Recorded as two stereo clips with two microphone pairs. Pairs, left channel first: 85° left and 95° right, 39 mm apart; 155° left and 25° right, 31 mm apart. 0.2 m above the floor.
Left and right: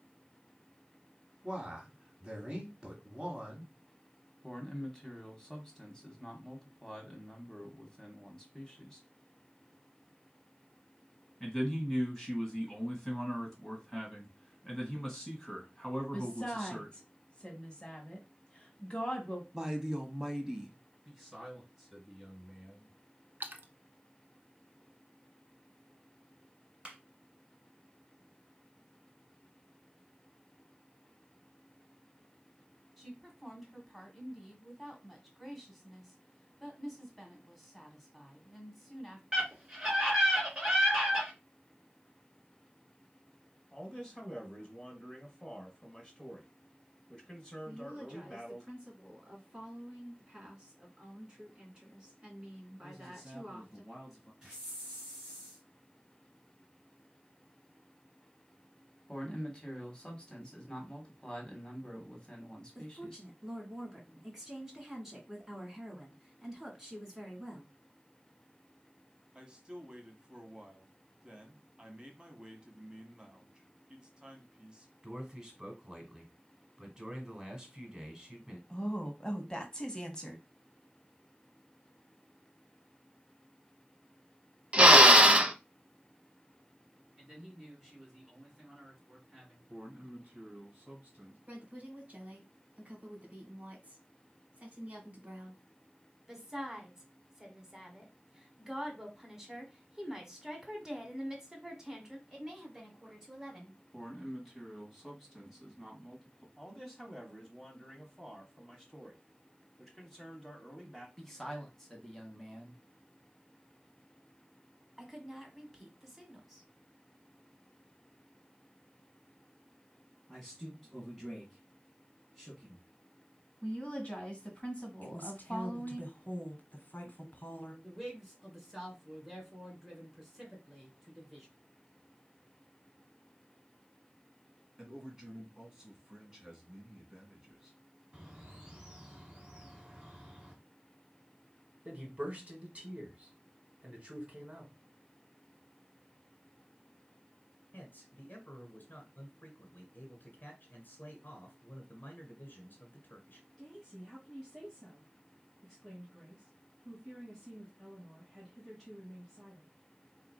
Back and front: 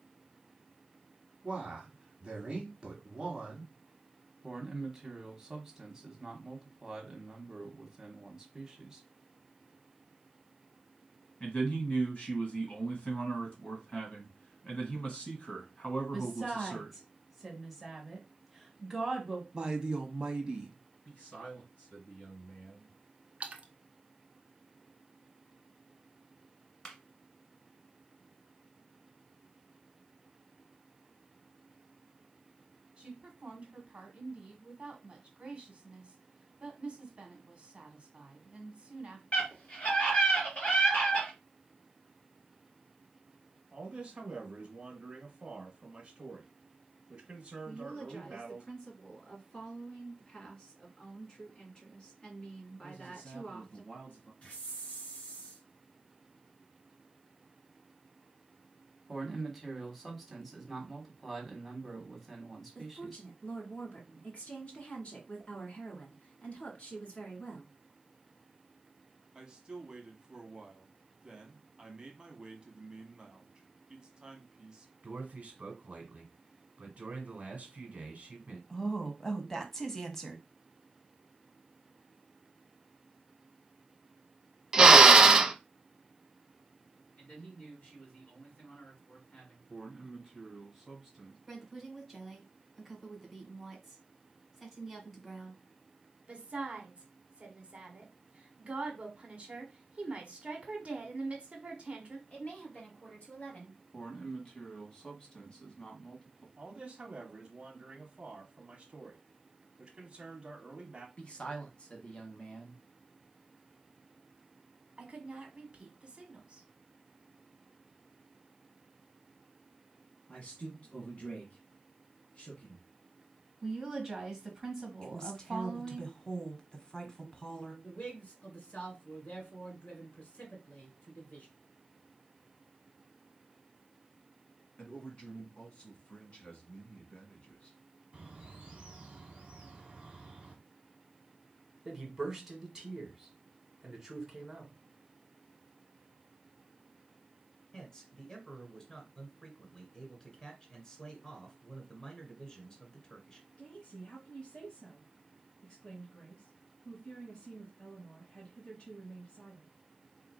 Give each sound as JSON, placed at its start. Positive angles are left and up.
{"t": 1.4, "sound": "a man speaking", "azimuth_deg": -55, "distance_m": 1.4}
{"t": 4.4, "sound": "a man speaking", "azimuth_deg": 40, "distance_m": 1.1}
{"t": 11.4, "sound": "a man speaking", "azimuth_deg": 160, "distance_m": 2.0}
{"t": 16.1, "sound": "a woman speaking", "azimuth_deg": 65, "distance_m": 1.5}
{"t": 19.5, "sound": "a woman speaking", "azimuth_deg": -50, "distance_m": 1.0}
{"t": 21.1, "sound": "a man speaking", "azimuth_deg": -175, "distance_m": 3.0}
{"t": 23.4, "sound": "a splash", "azimuth_deg": -70, "distance_m": 0.7}
{"t": 26.9, "sound": "a clap", "azimuth_deg": -150, "distance_m": 1.3}
{"t": 33.0, "sound": "a woman speaking", "azimuth_deg": -5, "distance_m": 1.6}
{"t": 39.3, "sound": "a scream", "azimuth_deg": -170, "distance_m": 2.5}
{"t": 43.7, "sound": "a man speaking", "azimuth_deg": 20, "distance_m": 1.2}
{"t": 47.6, "sound": "a woman speaking", "azimuth_deg": -155, "distance_m": 2.0}
{"t": 52.8, "sound": "a man speaking", "azimuth_deg": -175, "distance_m": 3.0}
{"t": 54.4, "sound": "a hiss", "azimuth_deg": -165, "distance_m": 2.5}
{"t": 59.1, "sound": "a man speaking", "azimuth_deg": 85, "distance_m": 1.5}
{"t": 62.8, "sound": "a woman speaking", "azimuth_deg": -170, "distance_m": 1.9}
{"t": 69.3, "sound": "a man speaking", "azimuth_deg": -65, "distance_m": 1.1}
{"t": 75.0, "sound": "a man speaking", "azimuth_deg": -35, "distance_m": 1.6}
{"t": 78.7, "sound": "a woman speaking", "azimuth_deg": 115, "distance_m": 1.0}
{"t": 84.7, "sound": "a drill", "azimuth_deg": -90, "distance_m": 0.6}
{"t": 87.2, "sound": "a man speaking", "azimuth_deg": -165, "distance_m": 3.0}
{"t": 89.7, "sound": "a man speaking", "azimuth_deg": -125, "distance_m": 2.0}
{"t": 91.5, "sound": "a woman speaking", "azimuth_deg": -125, "distance_m": 1.9}
{"t": 96.3, "sound": "a woman speaking", "azimuth_deg": -30, "distance_m": 1.4}
{"t": 102.3, "sound": "a woman speaking", "azimuth_deg": -165, "distance_m": 3.0}
{"t": 103.9, "sound": "a man speaking", "azimuth_deg": -175, "distance_m": 1.8}
{"t": 106.6, "sound": "a man speaking", "azimuth_deg": 0, "distance_m": 1.1}
{"t": 111.2, "sound": "a man speaking", "azimuth_deg": 165, "distance_m": 1.3}
{"t": 115.0, "sound": "a woman speaking", "azimuth_deg": -10, "distance_m": 1.3}
{"t": 120.3, "sound": "a man speaking", "azimuth_deg": 175, "distance_m": 1.3}
{"t": 123.6, "sound": "a woman speaking", "azimuth_deg": 60, "distance_m": 1.7}
{"t": 125.0, "sound": "a woman speaking", "azimuth_deg": 100, "distance_m": 1.5}
{"t": 127.8, "sound": "a man speaking", "azimuth_deg": -175, "distance_m": 2.5}
{"t": 134.8, "sound": "a man speaking", "azimuth_deg": -165, "distance_m": 1.8}
{"t": 138.1, "sound": "a bird", "azimuth_deg": -55, "distance_m": 1.5}
{"t": 141.8, "sound": "a man speaking", "azimuth_deg": -105, "distance_m": 1.5}
{"t": 147.7, "sound": "a man speaking", "azimuth_deg": 90, "distance_m": 1.5}
{"t": 153.6, "sound": "a woman speaking", "azimuth_deg": -175, "distance_m": 1.8}